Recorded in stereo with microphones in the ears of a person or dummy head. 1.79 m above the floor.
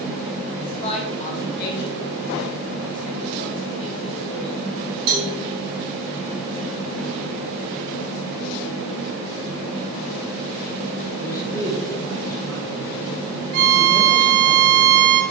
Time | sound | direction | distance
0.6 | a man speaking | 30° left (ahead or behind) | 1.7 m
5.1 | a cowbell | 45° right (ahead or behind) | 1.8 m
11.2 | a man speaking | 15° left (ahead or behind) | 0.8 m
13.5 | a violin | 40° right (ahead or behind) | 0.7 m